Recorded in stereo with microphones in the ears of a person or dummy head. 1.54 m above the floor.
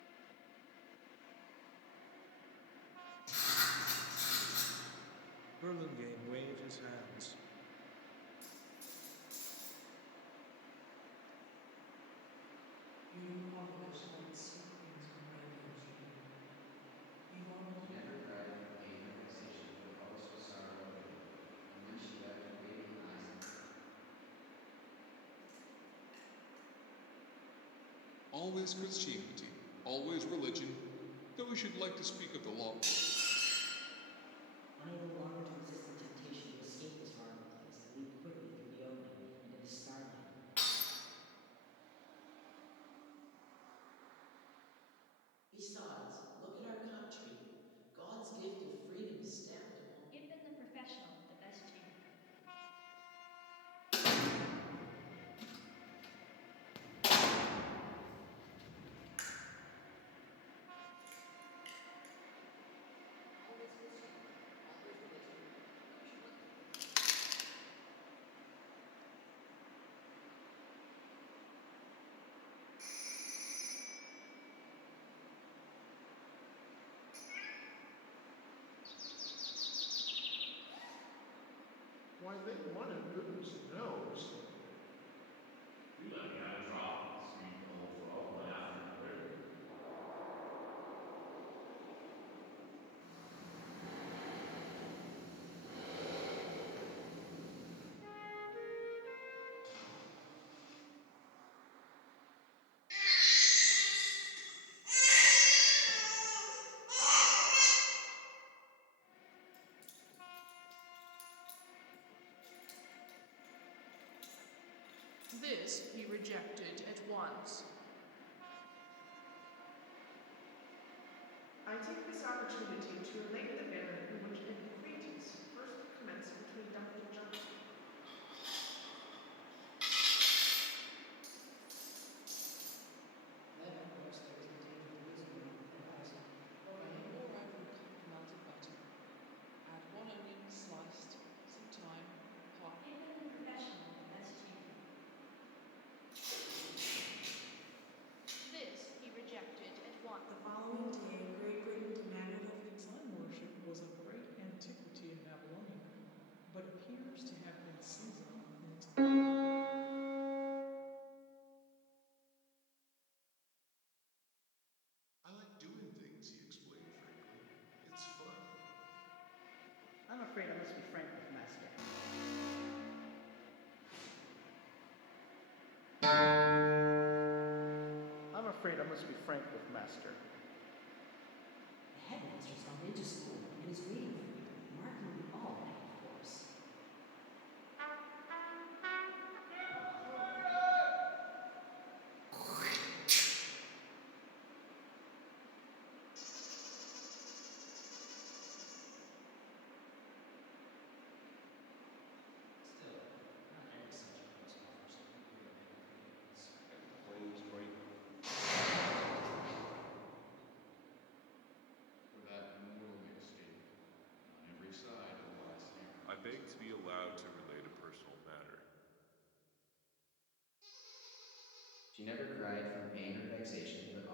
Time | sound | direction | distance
3.3 | writing | 15° left (ahead or behind) | 2.5 m
5.6 | a man speaking | 60° right (ahead or behind) | 0.5 m
8.4 | a dropped coin | 10° right (ahead or behind) | 1.7 m
13.1 | a woman speaking | 35° right (ahead or behind) | 3.5 m
17.8 | a man speaking | 45° right (ahead or behind) | 3.5 m
23.4 | a crack | 45° right (ahead or behind) | 3.5 m
28.3 | a man speaking | 20° left (ahead or behind) | 0.7 m
32.8 | dishes clattering | 80° right | 3.5 m
34.8 | a man speaking | 40° right (ahead or behind) | 1.5 m
40.6 | breaking glass | 5° left (ahead or behind) | 2 m
45.5 | a woman speaking | 80° right | 3.5 m
50.1 | a woman speaking | 45° left (ahead or behind) | 1.9 m
53.9 | a door slam | 30° left (ahead or behind) | 1.1 m
59.2 | a crack | 30° right (ahead or behind) | 1.4 m
63.4 | a man speaking | 15° left (ahead or behind) | 2 m
66.4 | a crack | 75° left (ahead or behind) | 0.7 m
72.8 | a phone ringing | 15° right (ahead or behind) | 1.6 m
77.3 | a cat meowing | 55° left (ahead or behind) | 1.5 m
78.8 | a bird | 5° left (ahead or behind) | 0.8 m
80.6 | a gasp | 80° left | 2 m
82.2 | a man speaking | 15° left (ahead or behind) | 1.3 m
86.0 | a man speaking | 70° right (ahead or behind) | 2.5 m
89.6 | an explosion | centre (ahead or behind) | 2.5 m
93.0 | breathing | 60° right (ahead or behind) | 2.5 m
98.0 | a flute | 5° left (ahead or behind) | 0.8 m
99.6 | a splash | 20° left (ahead or behind) | 3.5 m
102.9 | a baby crying | 20° right (ahead or behind) | 1.7 m
109.5 | keys jangling | 5° left (ahead or behind) | 1.7 m
115.3 | a woman speaking | 65° right (ahead or behind) | 0.7 m
121.7 | a woman speaking | 50° left (ahead or behind) | 1.5 m
127.3 | a dropped coin | centre (ahead or behind) | 2.0 m
131.2 | a dropped coin | 50° right (ahead or behind) | 3.5 m
133.6 | a man speaking | 65° right (ahead or behind) | 2.5 m
137.1 | a woman speaking | 35° right (ahead or behind) | 1.2 m
142.8 | a woman speaking | 55° right (ahead or behind) | 3.5 m
146.1 | tape being pulled | 60° right (ahead or behind) | 3 m
148.4 | a woman speaking | 10° left (ahead or behind) | 1.0 m
150.3 | a woman speaking | 75° right (ahead or behind) | 1.7 m
152.8 | a woman speaking | 25° left (ahead or behind) | 1.1 m
159.0 | a piano | 60° right (ahead or behind) | 0.7 m
165.2 | a man speaking | 70° right (ahead or behind) | 1.1 m
170.1 | a man speaking | 55° left (ahead or behind) | 0.7 m
171.8 | an alarm | 70° left (ahead or behind) | 1.4 m
173.8 | a whoosh | 15° left (ahead or behind) | 1.6 m
176.0 | a guitar | 45° right (ahead or behind) | 1.8 m
178.3 | a man speaking | 30° left (ahead or behind) | 0.6 m
181.9 | a woman speaking | 15° left (ahead or behind) | 1.6 m
187.8 | a trumpet | 65° right (ahead or behind) | 0.6 m
189.5 | a shout | 45° right (ahead or behind) | 1.0 m
192.3 | throat clearing | 60° right (ahead or behind) | 1.0 m
196.2 | a squeak | 40° left (ahead or behind) | 1.6 m
202.6 | a man speaking | 85° right | 3 m
206.7 | a man speaking | centre (ahead or behind) | 2.5 m
208.2 | a whoosh | 10° left (ahead or behind) | 1.8 m
212.1 | a man speaking | 60° left (ahead or behind) | 2 m
216.1 | a man speaking | 55° right (ahead or behind) | 0.5 m
220.6 | a squeak | 35° right (ahead or behind) | 3 m
221.9 | a man speaking | 40° left (ahead or behind) | 1.7 m